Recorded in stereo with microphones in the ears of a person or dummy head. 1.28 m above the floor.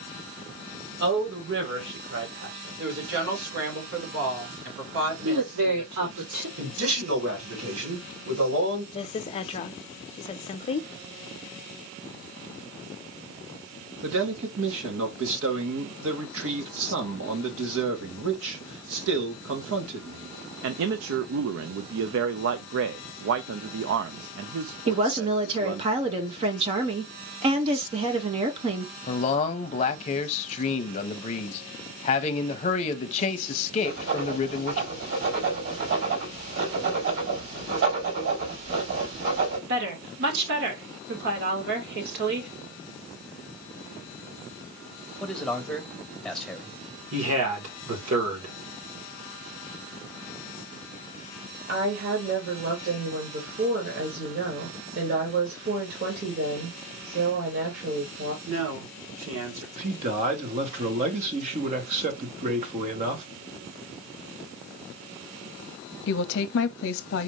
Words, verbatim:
Oh, the river, she cried passionately. There was a general scramble for the ball, and for five minutes... He was very opportune. Conditional ratification with a long... This is Edra, he said simply. The delicate mission of bestowing the retrieved sum on the deserving rich still confronted me. An immature Ulleran would be a very light gray, white under the arms, and his... He was a military pilot in the French army, and is the head of an airplane. Her long black hair streamed on the breeze, having in the hurry of the chase escaped from the ribbon which... Better, much better, replied Oliver hastily. What is it, Arthur? Asked Harry. He had the third. I had never loved anyone before, as you know, and I was four and twenty then, so I naturally thought... No, she answered. If he died and left her a legacy, she would accept it gratefully enough. You will take my place by your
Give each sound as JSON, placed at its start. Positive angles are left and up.
{"t": 1.0, "sound": "a man speaking", "side_deg": -60, "distance_m": 1.4}
{"t": 2.8, "sound": "a woman speaking", "side_deg": -65, "distance_m": 1.9}
{"t": 5.2, "sound": "a woman speaking", "side_deg": -90, "distance_m": 2.5}
{"t": 6.6, "sound": "a man speaking", "side_deg": -85, "distance_m": 3.0}
{"t": 8.9, "sound": "a woman speaking", "side_deg": 40, "distance_m": 0.6}
{"t": 14.0, "sound": "a man speaking", "side_deg": -80, "distance_m": 1.5}
{"t": 20.6, "sound": "a man speaking", "side_deg": -75, "distance_m": 0.5}
{"t": 24.9, "sound": "a woman speaking", "side_deg": -30, "distance_m": 0.6}
{"t": 29.1, "sound": "a man speaking", "side_deg": 35, "distance_m": 0.7}
{"t": 33.8, "sound": "writing", "side_deg": -80, "distance_m": 3.5}
{"t": 39.7, "sound": "a woman speaking", "side_deg": -65, "distance_m": 1.7}
{"t": 45.2, "sound": "a man speaking", "side_deg": 0, "distance_m": 1.1}
{"t": 47.1, "sound": "a man speaking", "side_deg": -75, "distance_m": 2.0}
{"t": 51.7, "sound": "a woman speaking", "side_deg": -60, "distance_m": 1.8}
{"t": 58.4, "sound": "a man speaking", "side_deg": -75, "distance_m": 1.8}
{"t": 59.8, "sound": "a man speaking", "side_deg": -45, "distance_m": 1.2}
{"t": 66.1, "sound": "a woman speaking", "side_deg": 65, "distance_m": 0.6}